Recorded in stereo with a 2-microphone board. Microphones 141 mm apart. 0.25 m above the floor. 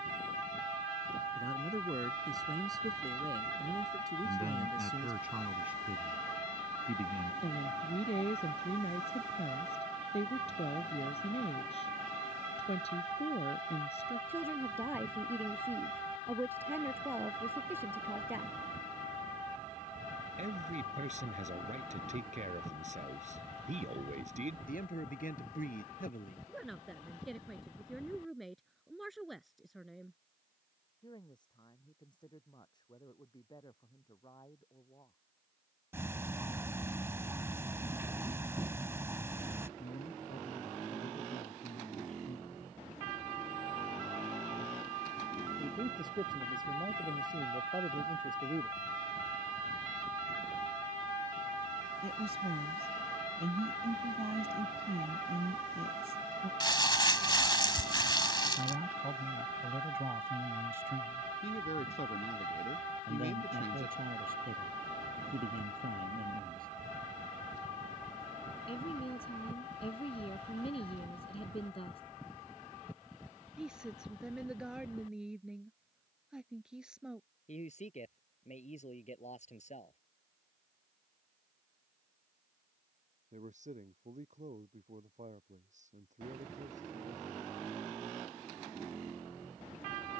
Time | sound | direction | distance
1.4 | a man speaking | 25° right (ahead or behind) | ?
4.2 | a man speaking | 10° right (ahead or behind) | ?
7.4 | a woman speaking | 45° left (ahead or behind) | ?
14.3 | a woman speaking | 15° right (ahead or behind) | ?
20.4 | a man speaking | 55° right (ahead or behind) | ?
24.7 | a man speaking | 75° left (ahead or behind) | ?
26.5 | a woman speaking | centre (ahead or behind) | ?
31.0 | a woman speaking | 30° left (ahead or behind) | ?
35.9 | ticking | 15° right (ahead or behind) | ?
39.8 | a man speaking | 60° left (ahead or behind) | ?
45.6 | a man speaking | 30° right (ahead or behind) | ?
52.0 | a woman speaking | 45° right (ahead or behind) | ?
56.6 | crumpling | 30° left (ahead or behind) | ?
58.6 | a man speaking | 15° right (ahead or behind) | ?
61.4 | a man speaking | 50° left (ahead or behind) | ?
63.1 | a man speaking | 80° right | ?
68.7 | a woman speaking | 40° left (ahead or behind) | ?
73.6 | a woman speaking | 5° right (ahead or behind) | ?
77.5 | a man speaking | 55° left (ahead or behind) | ?
83.3 | a man speaking | 55° right (ahead or behind) | ?